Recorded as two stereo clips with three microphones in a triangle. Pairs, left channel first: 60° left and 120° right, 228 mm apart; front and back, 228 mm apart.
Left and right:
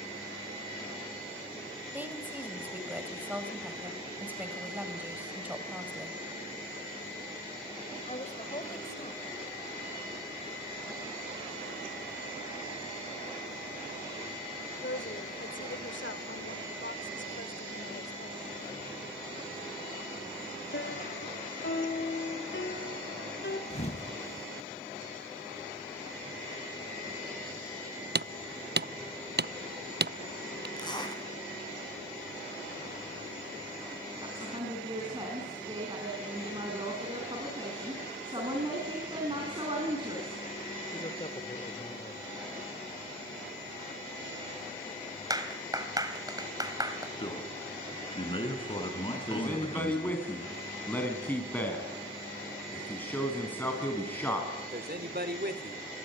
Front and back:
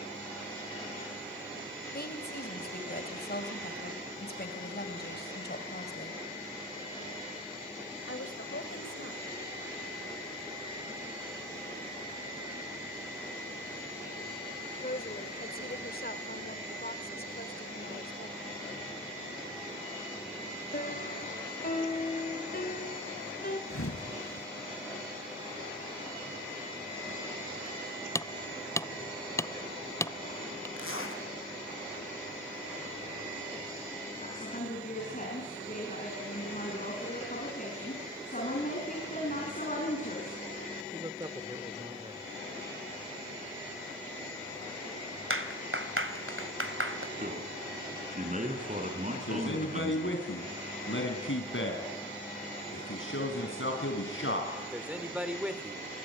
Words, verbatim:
Clean and season the sweetbreads with salt and pepper and sprinkle with lemon juice and chopped parsley. I wish the whole thing stopped. Rosalie had seated herself on one of the boxes close to her mother's bed. Is anybody with you? Let him keep back. If he shows himself, he'll be shot. If there's anybody with you,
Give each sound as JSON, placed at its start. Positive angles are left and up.
{"t": 1.9, "sound": "a woman speaking", "azimuth_deg": -40, "distance_m": 3.0}
{"t": 8.1, "sound": "a woman speaking", "azimuth_deg": 5, "distance_m": 2.5}
{"t": 14.8, "sound": "a woman speaking", "azimuth_deg": 40, "distance_m": 1.6}
{"t": 20.7, "sound": "a piano", "azimuth_deg": 40, "distance_m": 1.8}
{"t": 23.7, "sound": "a thud", "azimuth_deg": 0, "distance_m": 3.0}
{"t": 28.1, "sound": "hammering", "azimuth_deg": -75, "distance_m": 0.5}
{"t": 30.8, "sound": "a zipper", "azimuth_deg": -10, "distance_m": 3.5}
{"t": 34.2, "sound": "a woman speaking", "azimuth_deg": -50, "distance_m": 5.0}
{"t": 40.9, "sound": "a man speaking", "azimuth_deg": 115, "distance_m": 1.7}
{"t": 45.3, "sound": "a clap", "azimuth_deg": 170, "distance_m": 2.0}
{"t": 47.2, "sound": "a man speaking", "azimuth_deg": 125, "distance_m": 5.5}
{"t": 49.1, "sound": "a man speaking", "azimuth_deg": -20, "distance_m": 4.0}
{"t": 54.6, "sound": "a man speaking", "azimuth_deg": -100, "distance_m": 1.9}